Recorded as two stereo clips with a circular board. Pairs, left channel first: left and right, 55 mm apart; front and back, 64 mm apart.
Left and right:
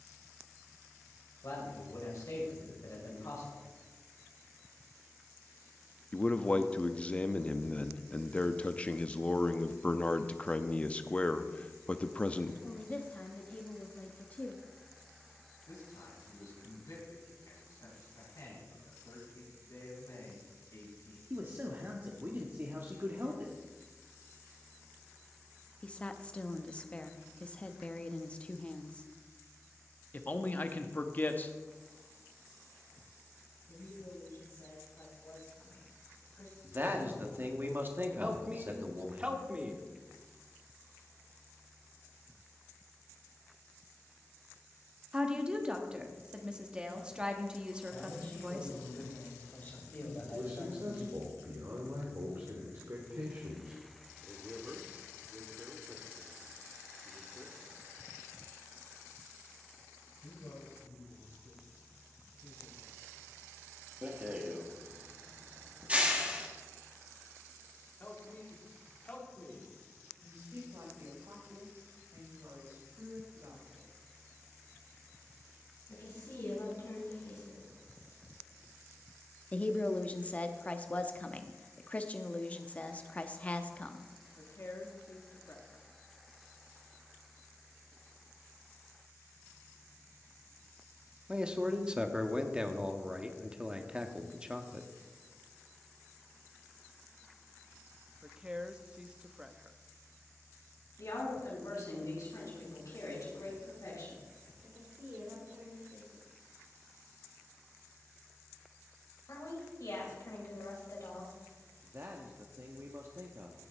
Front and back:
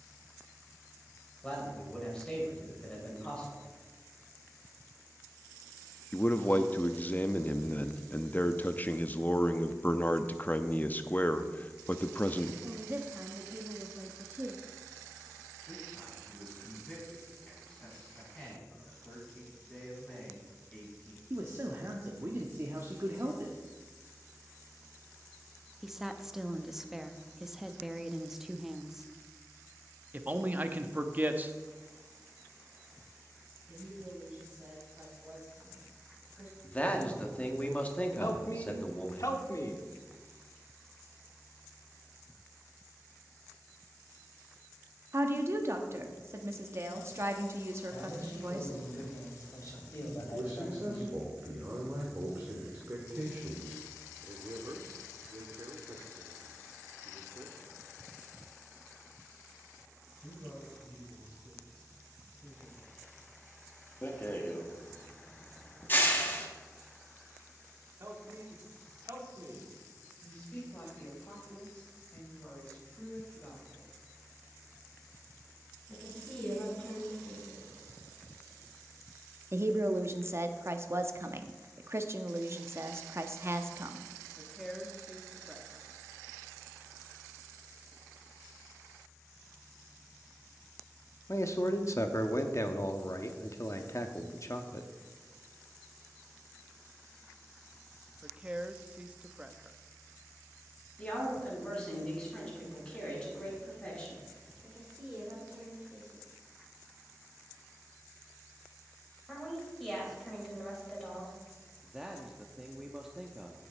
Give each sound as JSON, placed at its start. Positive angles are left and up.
{"t": 1.4, "sound": "a man speaking", "azimuth_deg": 75, "distance_m": 4.0}
{"t": 6.1, "sound": "a man speaking", "azimuth_deg": 35, "distance_m": 0.5}
{"t": 12.6, "sound": "a woman speaking", "azimuth_deg": 140, "distance_m": 0.8}
{"t": 15.7, "sound": "a man speaking", "azimuth_deg": 80, "distance_m": 4.5}
{"t": 21.3, "sound": "a man speaking", "azimuth_deg": -135, "distance_m": 0.9}
{"t": 25.8, "sound": "a woman speaking", "azimuth_deg": 105, "distance_m": 0.7}
{"t": 30.1, "sound": "a man speaking", "azimuth_deg": 130, "distance_m": 0.8}
{"t": 33.7, "sound": "a woman speaking", "azimuth_deg": 110, "distance_m": 4.5}
{"t": 36.6, "sound": "a man speaking", "azimuth_deg": -60, "distance_m": 1.4}
{"t": 38.2, "sound": "a man speaking", "azimuth_deg": -25, "distance_m": 1.4}
{"t": 45.1, "sound": "a woman speaking", "azimuth_deg": -155, "distance_m": 1.2}
{"t": 47.9, "sound": "a man speaking", "azimuth_deg": 45, "distance_m": 3.0}
{"t": 50.2, "sound": "a man speaking", "azimuth_deg": -120, "distance_m": 1.6}
{"t": 54.2, "sound": "a man speaking", "azimuth_deg": -155, "distance_m": 1.4}
{"t": 60.2, "sound": "a man speaking", "azimuth_deg": 80, "distance_m": 3.0}
{"t": 64.0, "sound": "a rattle", "azimuth_deg": -40, "distance_m": 1.5}
{"t": 68.0, "sound": "a man speaking", "azimuth_deg": 140, "distance_m": 2.0}
{"t": 70.2, "sound": "a woman speaking", "azimuth_deg": -65, "distance_m": 4.0}
{"t": 75.9, "sound": "a woman speaking", "azimuth_deg": 65, "distance_m": 5.0}
{"t": 79.5, "sound": "a woman speaking", "azimuth_deg": 150, "distance_m": 0.8}
{"t": 84.4, "sound": "a woman speaking", "azimuth_deg": 90, "distance_m": 1.2}
{"t": 91.3, "sound": "a man speaking", "azimuth_deg": -20, "distance_m": 0.9}
{"t": 98.2, "sound": "a woman speaking", "azimuth_deg": -130, "distance_m": 0.6}
{"t": 101.0, "sound": "a woman speaking", "azimuth_deg": 80, "distance_m": 5.5}
{"t": 104.6, "sound": "a woman speaking", "azimuth_deg": -110, "distance_m": 2.5}
{"t": 109.3, "sound": "a woman speaking", "azimuth_deg": 90, "distance_m": 4.0}
{"t": 111.8, "sound": "a man speaking", "azimuth_deg": -100, "distance_m": 0.8}